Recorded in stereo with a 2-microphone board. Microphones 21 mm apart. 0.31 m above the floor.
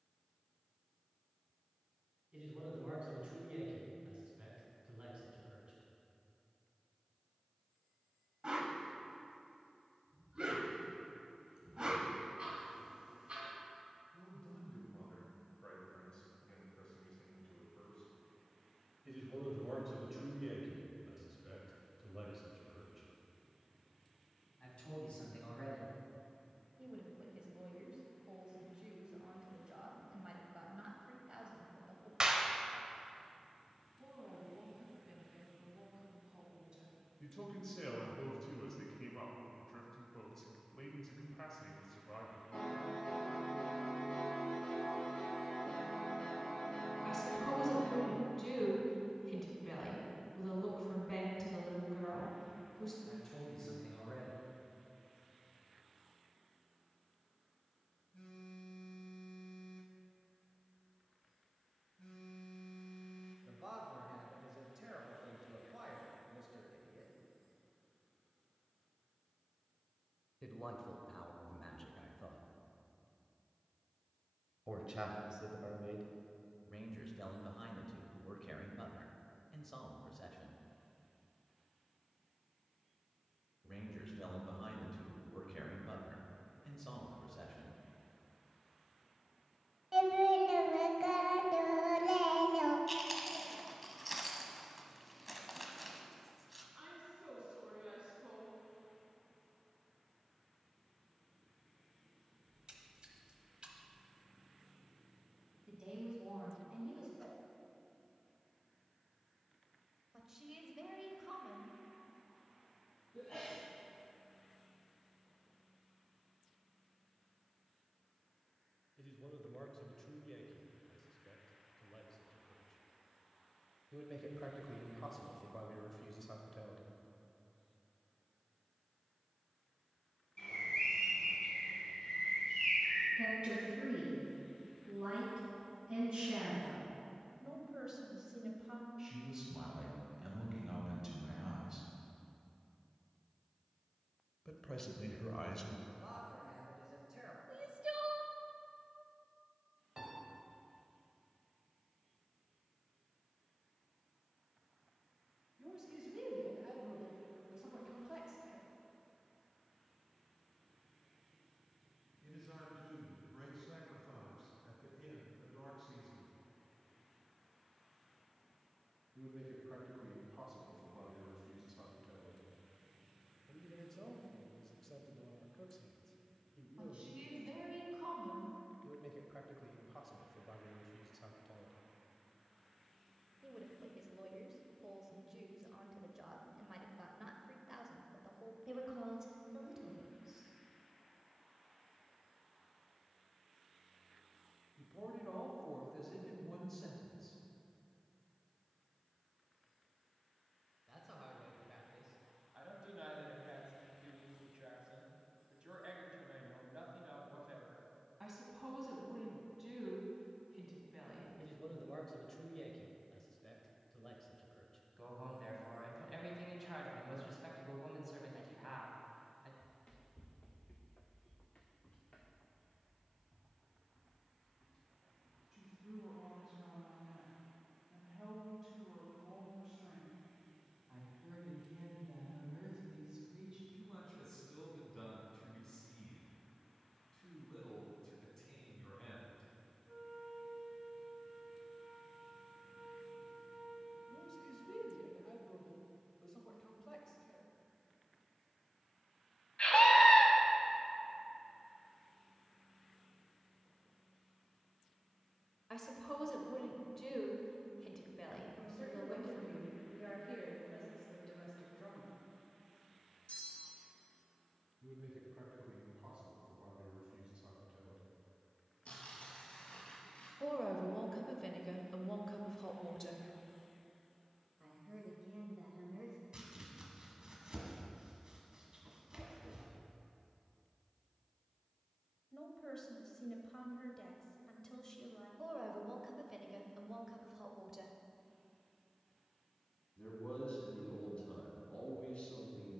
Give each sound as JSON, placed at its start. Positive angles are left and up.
{"t": 2.3, "sound": "a man speaking", "side_deg": -60, "distance_m": 3.0}
{"t": 8.4, "sound": "a whoosh", "side_deg": -45, "distance_m": 1.0}
{"t": 12.4, "sound": "ticking", "side_deg": -50, "distance_m": 2.5}
{"t": 14.1, "sound": "a man speaking", "side_deg": 40, "distance_m": 1.4}
{"t": 19.1, "sound": "a man speaking", "side_deg": -5, "distance_m": 1.5}
{"t": 24.6, "sound": "a man speaking", "side_deg": 55, "distance_m": 3.0}
{"t": 26.8, "sound": "a woman speaking", "side_deg": -45, "distance_m": 1.7}
{"t": 32.2, "sound": "a clap", "side_deg": -35, "distance_m": 1.0}
{"t": 34.0, "sound": "a woman speaking", "side_deg": -45, "distance_m": 2.5}
{"t": 37.2, "sound": "a man speaking", "side_deg": 15, "distance_m": 1.1}
{"t": 42.5, "sound": "a piano", "side_deg": 55, "distance_m": 3.0}
{"t": 47.0, "sound": "a woman speaking", "side_deg": 10, "distance_m": 2.5}
{"t": 53.1, "sound": "a man speaking", "side_deg": 20, "distance_m": 1.7}
{"t": 58.1, "sound": "a phone buzzing", "side_deg": 45, "distance_m": 1.1}
{"t": 63.5, "sound": "a man speaking", "side_deg": -20, "distance_m": 1.6}
{"t": 70.4, "sound": "a man speaking", "side_deg": 20, "distance_m": 0.9}
{"t": 74.7, "sound": "a man speaking", "side_deg": -35, "distance_m": 1.0}
{"t": 76.7, "sound": "a man speaking", "side_deg": 10, "distance_m": 1.0}
{"t": 83.6, "sound": "a man speaking", "side_deg": 15, "distance_m": 1.3}
{"t": 89.9, "sound": "singing", "side_deg": -25, "distance_m": 0.7}
{"t": 92.9, "sound": "chewing", "side_deg": 5, "distance_m": 0.8}
{"t": 96.8, "sound": "a woman speaking", "side_deg": -60, "distance_m": 3.0}
{"t": 102.5, "sound": "a splash", "side_deg": -50, "distance_m": 1.0}
{"t": 105.7, "sound": "a woman speaking", "side_deg": -45, "distance_m": 2.5}
{"t": 107.2, "sound": "a whoosh", "side_deg": 10, "distance_m": 0.9}
{"t": 110.1, "sound": "a woman speaking", "side_deg": -20, "distance_m": 1.0}
{"t": 113.1, "sound": "a sneeze", "side_deg": 40, "distance_m": 2.0}
{"t": 119.0, "sound": "a man speaking", "side_deg": 20, "distance_m": 0.9}
{"t": 123.9, "sound": "a man speaking", "side_deg": 10, "distance_m": 1.1}
{"t": 130.4, "sound": "a bird", "side_deg": 45, "distance_m": 3.5}
{"t": 133.2, "sound": "a woman speaking", "side_deg": -45, "distance_m": 2.5}
{"t": 137.4, "sound": "a woman speaking", "side_deg": -25, "distance_m": 1.5}
{"t": 139.0, "sound": "a man speaking", "side_deg": -20, "distance_m": 2.0}
{"t": 144.4, "sound": "a man speaking", "side_deg": 20, "distance_m": 0.9}
{"t": 145.9, "sound": "a man speaking", "side_deg": -25, "distance_m": 1.2}
{"t": 147.5, "sound": "crying", "side_deg": -65, "distance_m": 0.5}
{"t": 150.0, "sound": "a piano", "side_deg": -20, "distance_m": 1.8}
{"t": 155.6, "sound": "a man speaking", "side_deg": -35, "distance_m": 2.0}
{"t": 162.2, "sound": "a man speaking", "side_deg": 10, "distance_m": 3.0}
{"t": 169.2, "sound": "a man speaking", "side_deg": -15, "distance_m": 2.5}
{"t": 173.5, "sound": "a man speaking", "side_deg": 15, "distance_m": 1.0}
{"t": 176.8, "sound": "a woman speaking", "side_deg": -60, "distance_m": 2.0}
{"t": 178.8, "sound": "a man speaking", "side_deg": 0, "distance_m": 1.0}
{"t": 183.4, "sound": "a woman speaking", "side_deg": -20, "distance_m": 0.9}
{"t": 188.7, "sound": "a woman speaking", "side_deg": -20, "distance_m": 1.0}
{"t": 194.8, "sound": "a woman speaking", "side_deg": 10, "distance_m": 1.4}
{"t": 200.9, "sound": "a man speaking", "side_deg": -10, "distance_m": 1.1}
{"t": 202.5, "sound": "a woman speaking", "side_deg": -50, "distance_m": 1.6}
{"t": 208.2, "sound": "a woman speaking", "side_deg": -15, "distance_m": 2.5}
{"t": 211.4, "sound": "a man speaking", "side_deg": 15, "distance_m": 1.3}
{"t": 215.0, "sound": "a man speaking", "side_deg": -5, "distance_m": 1.9}
{"t": 219.6, "sound": "running footsteps", "side_deg": 55, "distance_m": 1.7}
{"t": 225.5, "sound": "a woman speaking", "side_deg": -5, "distance_m": 1.8}
{"t": 230.9, "sound": "a woman speaking", "side_deg": -35, "distance_m": 2.5}
{"t": 233.7, "sound": "a man speaking", "side_deg": 20, "distance_m": 2.5}
{"t": 239.9, "sound": "a flute", "side_deg": -15, "distance_m": 3.0}
{"t": 244.1, "sound": "a man speaking", "side_deg": 25, "distance_m": 1.1}
{"t": 249.6, "sound": "a scream", "side_deg": 55, "distance_m": 1.8}
{"t": 255.7, "sound": "a woman speaking", "side_deg": 15, "distance_m": 1.1}
{"t": 258.6, "sound": "a woman speaking", "side_deg": 20, "distance_m": 1.5}
{"t": 263.3, "sound": "a bell", "side_deg": 80, "distance_m": 1.9}
{"t": 264.8, "sound": "a man speaking", "side_deg": -55, "distance_m": 1.8}
{"t": 268.9, "sound": "tearing paper", "side_deg": 90, "distance_m": 1.8}
{"t": 270.4, "sound": "a woman speaking", "side_deg": 15, "distance_m": 0.9}
{"t": 274.6, "sound": "a woman speaking", "side_deg": -20, "distance_m": 1.2}
{"t": 276.3, "sound": "chopping", "side_deg": -35, "distance_m": 1.4}
{"t": 282.3, "sound": "a woman speaking", "side_deg": 20, "distance_m": 1.1}
{"t": 285.4, "sound": "a woman speaking", "side_deg": -20, "distance_m": 0.9}
{"t": 290.0, "sound": "a man speaking", "side_deg": 65, "distance_m": 2.5}